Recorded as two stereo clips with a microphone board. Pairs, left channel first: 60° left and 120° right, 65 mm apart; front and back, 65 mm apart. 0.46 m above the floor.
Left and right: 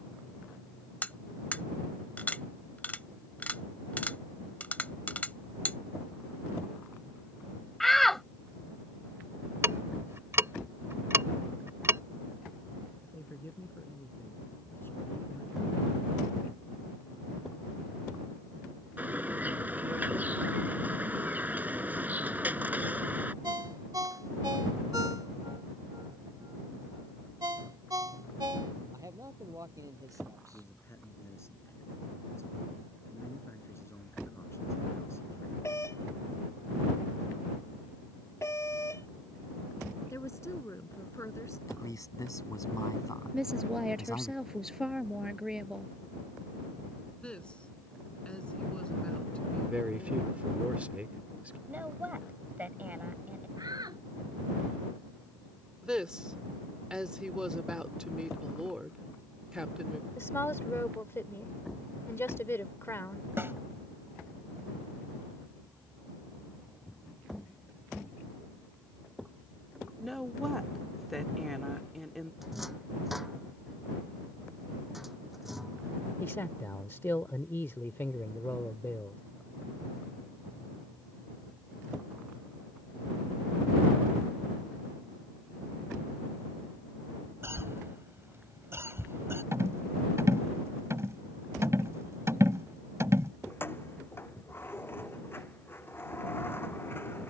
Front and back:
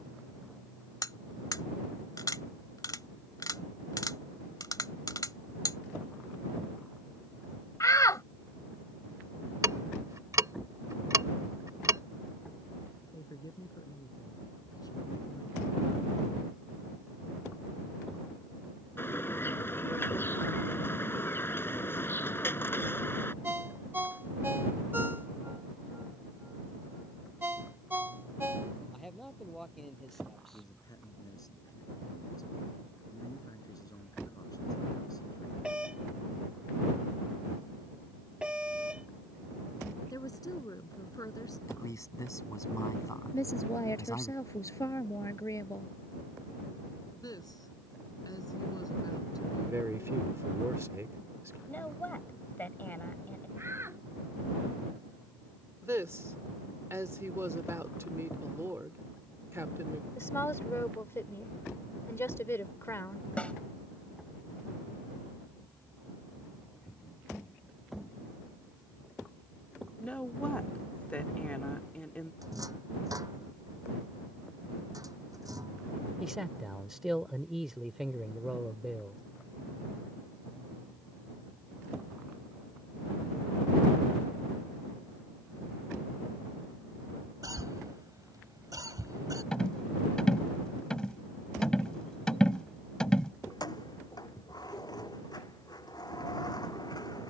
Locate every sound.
1.0 s cutlery clinking: 5° right
7.8 s a shout: 25° right
9.6 s ticking: 160° right
13.0 s a man speaking: 5° left
19.0 s a bird: 55° right
23.4 s a ringtone: 125° right
28.9 s a man speaking: 85° right
30.5 s a man speaking: 15° left
35.6 s a doorbell: 105° left
40.1 s a woman speaking: 20° left
41.7 s a man speaking: 35° left
43.3 s a woman speaking: 40° right
47.2 s a woman speaking: 15° right
49.7 s a man speaking: straight behind
51.7 s a woman speaking: 60° right
53.6 s a shout: 130° right
55.8 s a woman speaking: 170° left
60.1 s a woman speaking: 30° left
63.4 s a snare drum: 70° right
70.0 s a woman speaking: 30° right
72.4 s a cupboard door: 155° left
76.2 s a man speaking: 100° left
87.4 s a cough: 165° right
89.5 s a rattle: 75° right
93.5 s keys jangling: 5° left